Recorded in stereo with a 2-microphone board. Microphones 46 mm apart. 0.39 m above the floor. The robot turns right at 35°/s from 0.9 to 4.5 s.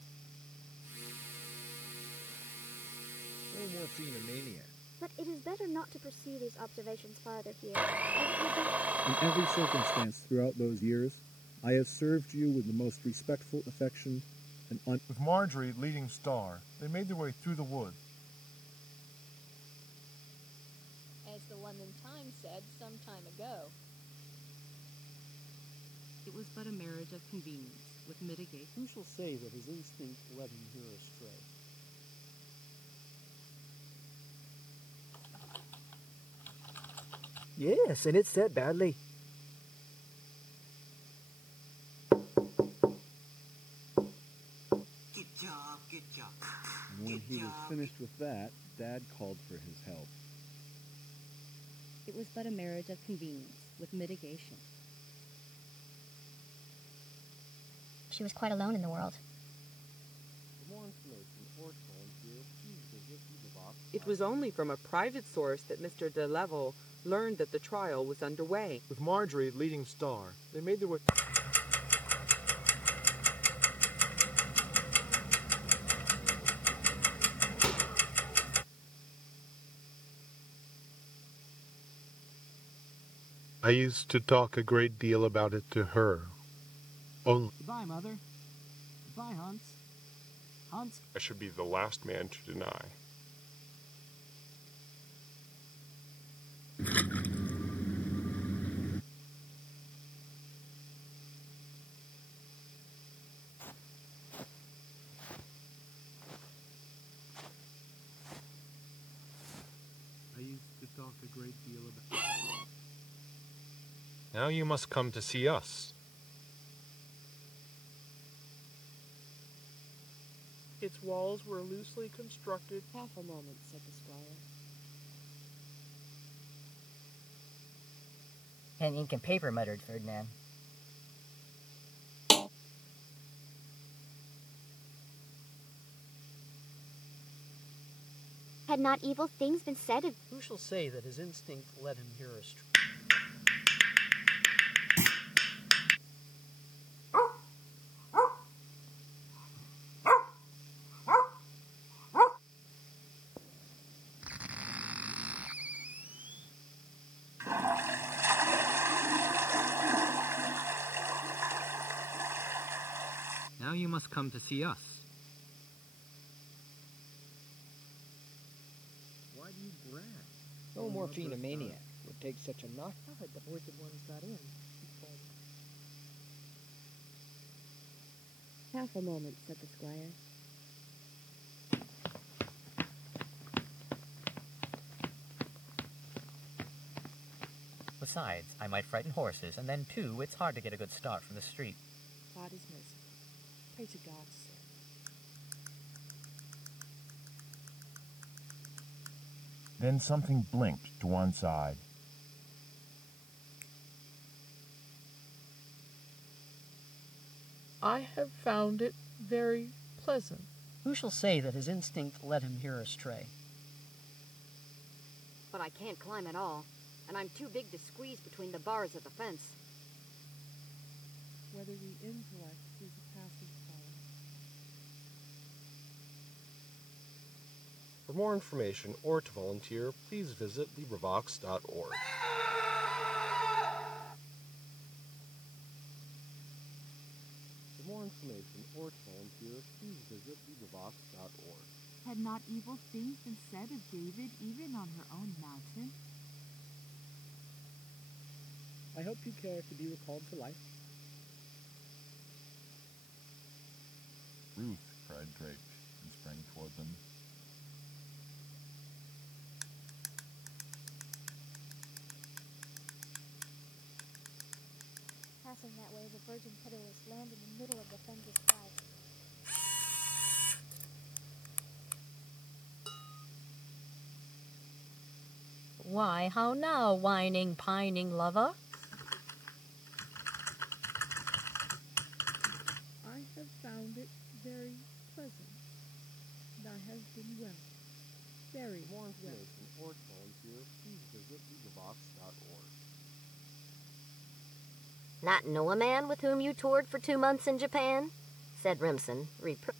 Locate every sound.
3.5 s a man speaking: 170° left; by 4.8 s 160° right
5.0 s a woman speaking: 30° right (ahead or behind)
7.7 s a blender: 35° right (ahead or behind)
9.1 s a man speaking: 80° left
15.1 s a man speaking: 60° left (ahead or behind)
21.2 s a woman speaking: 20° right (ahead or behind)
26.3 s a woman speaking: 15° left (ahead or behind)
28.8 s a man speaking: 70° left (ahead or behind)
35.1 s typing on a keyboard: 45° left (ahead or behind)
37.6 s a man speaking: 40° left (ahead or behind)
42.1 s knocking: 30° right (ahead or behind)
45.1 s singing: 75° right (ahead or behind)
46.9 s a man speaking: 25° left (ahead or behind)
52.1 s a woman speaking: 5° right (ahead or behind)
58.1 s a woman speaking: 25° right (ahead or behind)
60.6 s a man speaking: centre (ahead or behind)
63.9 s a woman speaking: 20° right (ahead or behind)
68.9 s a man speaking: 10° right (ahead or behind)
71.1 s ticking: 45° left (ahead or behind)
77.6 s a microwave: 25° left (ahead or behind)
83.6 s a man speaking: 30° right (ahead or behind)
87.6 s a man speaking: 10° left (ahead or behind)
91.2 s a man speaking: 20° right (ahead or behind)
96.8 s a splash: 40° left (ahead or behind)
103.6 s footsteps: 50° left (ahead or behind); by 109.8 s 5° left (ahead or behind)
110.3 s a man speaking: 65° left (ahead or behind)
112.1 s a squeak: 35° right (ahead or behind)
114.3 s a man speaking: 5° left (ahead or behind)
120.8 s a woman speaking: 35° left (ahead or behind)
122.9 s a woman speaking: 10° left (ahead or behind)
128.8 s a man speaking: 45° left (ahead or behind)
132.3 s a snare drum: 10° left (ahead or behind)
138.7 s a woman speaking: 20° left (ahead or behind)
140.3 s a man speaking: 15° left (ahead or behind)
142.7 s a clap: 5° left (ahead or behind)
145.0 s a clunk: 75° right (ahead or behind)
147.1 s a dog barking: 70° left (ahead or behind)
153.4 s writing: 30° right (ahead or behind)
157.4 s a toilet flushing: 75° right (ahead or behind)
163.6 s a man speaking: 40° left (ahead or behind)
169.3 s a man speaking: 50° left (ahead or behind)
170.8 s a man speaking: 25° right (ahead or behind)
173.1 s a woman speaking: 75° right (ahead or behind)
178.7 s a woman speaking: 35° right (ahead or behind)
181.7 s running footsteps: 55° left (ahead or behind); by 187.9 s 35° left (ahead or behind)
188.0 s a man speaking: 45° right (ahead or behind)
192.3 s a woman speaking: 15° right (ahead or behind)
195.1 s cutlery clinking: 75° right (ahead or behind)
199.8 s a man speaking: 60° right (ahead or behind)
203.6 s a finger snap: 60° right (ahead or behind)
207.8 s a woman speaking: 10° right (ahead or behind)
210.8 s a man speaking: 20° left (ahead or behind)
215.5 s a woman speaking: 30° right (ahead or behind)
221.5 s a woman speaking: 55° left (ahead or behind)
228.1 s a man speaking: 20° right (ahead or behind)
231.9 s a scream: 15° left (ahead or behind)
237.8 s a man speaking: 50° right (ahead or behind)
242.1 s a woman speaking: 50° left (ahead or behind)
248.9 s a man speaking: 60° left (ahead or behind)
254.6 s a man speaking: 60° right (ahead or behind)
259.6 s cutlery clinking: 5° right (ahead or behind)
265.4 s a woman speaking: 50° left (ahead or behind)
267.7 s a camera shutter: 40° left (ahead or behind)
272.9 s dishes clattering: 10° left (ahead or behind)
275.8 s a woman speaking: 5° right (ahead or behind)
278.7 s typing on a keyboard: 75° left (ahead or behind)
283.0 s a woman speaking: 65° left (ahead or behind)
288.8 s a man speaking: 75° right (ahead or behind)
295.2 s a woman speaking: 20° right (ahead or behind)